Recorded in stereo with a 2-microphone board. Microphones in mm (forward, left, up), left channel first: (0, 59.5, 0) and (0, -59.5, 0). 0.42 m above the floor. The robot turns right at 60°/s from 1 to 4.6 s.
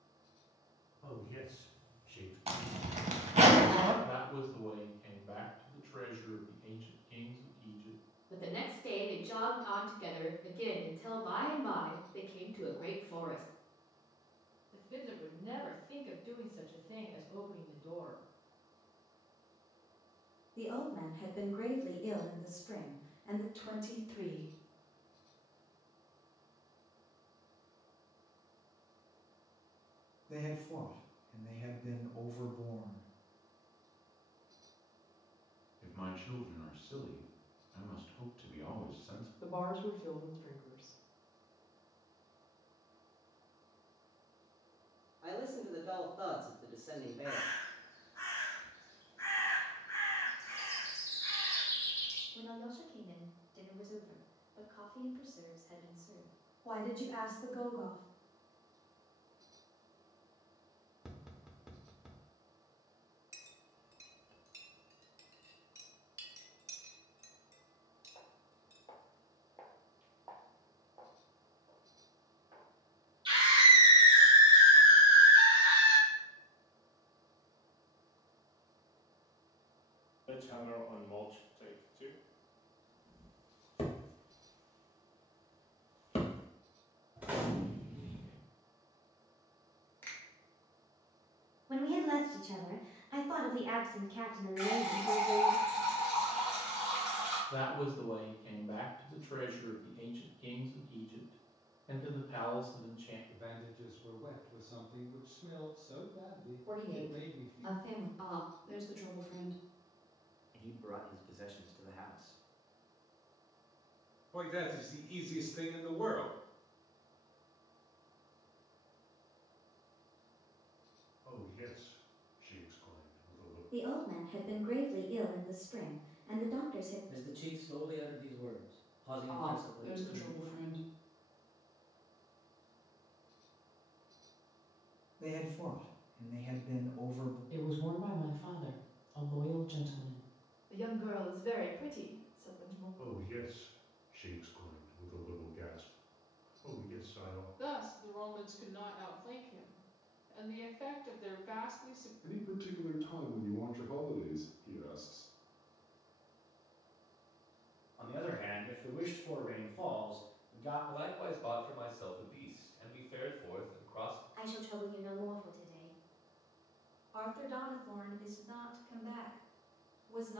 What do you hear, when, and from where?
1.0 s a man speaking: 65° left, 1.2 m; by 2.4 s 145° left, 1.2 m
2.5 s a zipper: 125° right, 0.5 m; by 3.9 s 35° right, 0.5 m
4.0 s a man speaking: 30° right, 1.9 m; by 8.0 s straight ahead, 1.9 m
8.3 s a woman speaking: 20° left (ahead or behind), 0.9 m
14.7 s a woman speaking: 40° right (ahead or behind), 1.9 m
20.6 s a woman speaking: 25° left (ahead or behind), 0.9 m
23.5 s a woman speaking: 30° right (ahead or behind), 1.1 m
30.3 s a man speaking: 5° left (ahead or behind), 1.4 m
35.8 s a man speaking: 5° left (ahead or behind), 1.7 m
39.4 s a woman speaking: 35° left (ahead or behind), 0.9 m
45.2 s a man speaking: 20° right (ahead or behind), 0.8 m
47.2 s a bird: 25° left (ahead or behind), 0.7 m
52.3 s a woman speaking: 30° right (ahead or behind), 1.4 m
56.6 s a woman speaking: 50° left (ahead or behind), 1.7 m
61.0 s tapping: 5° right (ahead or behind), 0.5 m
63.3 s a clink: 25° right (ahead or behind), 0.5 m
68.2 s footsteps: 60° left (ahead or behind), 0.7 m; by 72.7 s 35° right (ahead or behind), 2 m
73.2 s a scream: 45° right (ahead or behind), 1.1 m
80.3 s hammering: 65° left (ahead or behind), 0.7 m
87.2 s a gunshot: 15° right (ahead or behind), 0.6 m
90.0 s a finger snap: 15° left (ahead or behind), 0.9 m
91.7 s a woman speaking: 25° right (ahead or behind), 1.0 m
94.6 s a running tap: 5° right (ahead or behind), 1.7 m
97.5 s a man speaking: 50° left (ahead or behind), 1.3 m
103.3 s a man speaking: 40° right (ahead or behind), 1.5 m
106.7 s a woman speaking: 30° right (ahead or behind), 0.9 m
108.2 s a woman speaking: centre (ahead or behind), 1.3 m
110.5 s a man speaking: centre (ahead or behind), 0.7 m
114.3 s a man speaking: 5° left (ahead or behind), 1.4 m
121.2 s a man speaking: 35° left (ahead or behind), 1.5 m
123.7 s a woman speaking: 25° right (ahead or behind), 1.1 m
127.1 s a man speaking: 35° right (ahead or behind), 1.5 m
129.3 s a woman speaking: 40° left (ahead or behind), 1.5 m
135.2 s a man speaking: 10° right (ahead or behind), 1.2 m
137.5 s a woman speaking: 55° left (ahead or behind), 1.9 m
140.7 s a woman speaking: 25° left (ahead or behind), 1.6 m
143.0 s a man speaking: 5° right (ahead or behind), 1.4 m
147.6 s a woman speaking: 10° left (ahead or behind), 0.9 m
152.2 s a man speaking: 30° left (ahead or behind), 0.9 m
158.0 s a man speaking: 60° left (ahead or behind), 1.9 m
160.9 s a man speaking: 55° left (ahead or behind), 1.8 m
164.3 s a woman speaking: 25° right (ahead or behind), 1.0 m
167.1 s a woman speaking: 30° right (ahead or behind), 1.8 m